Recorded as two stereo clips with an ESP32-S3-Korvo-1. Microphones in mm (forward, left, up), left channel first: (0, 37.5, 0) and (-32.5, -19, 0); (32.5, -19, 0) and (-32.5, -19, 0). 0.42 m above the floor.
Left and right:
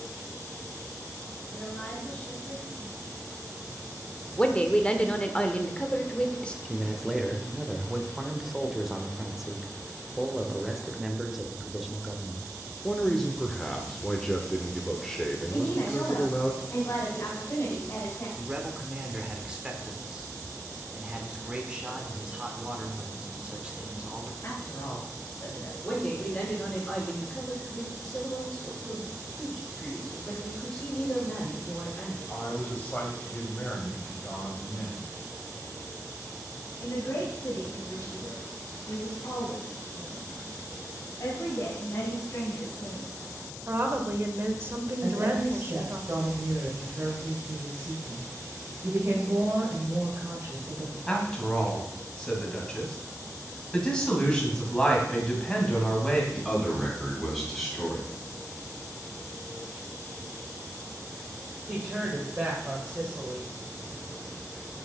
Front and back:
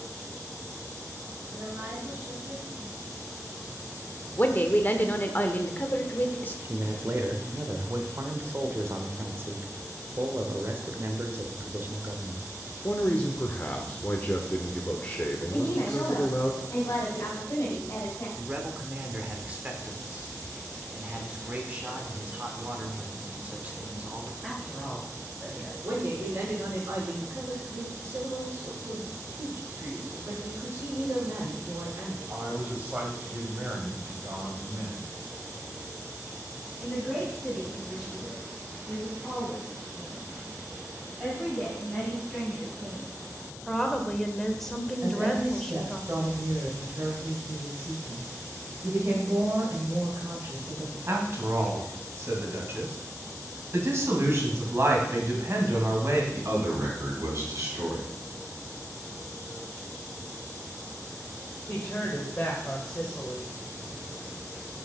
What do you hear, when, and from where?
1.5 s a woman speaking: 130° left, 4 m
4.4 s a woman speaking: 5° left, 0.9 m
6.7 s a man speaking: 155° left, 1.0 m
12.8 s a man speaking: 15° right, 0.8 m
15.5 s a woman speaking: 30° left, 2.5 m
18.4 s a man speaking: 170° right, 1.2 m
24.4 s a man speaking: 105° left, 5.5 m
25.8 s a woman speaking: 140° left, 4.5 m
32.3 s a man speaking: 125° left, 2.5 m
36.8 s a woman speaking: 100° left, 3 m
43.7 s a woman speaking: 85° right, 1.2 m
45.0 s a woman speaking: 150° right, 2 m
51.1 s a man speaking: 135° left, 2 m
56.3 s a man speaking: 150° left, 4 m
61.7 s a woman speaking: 60° right, 1.4 m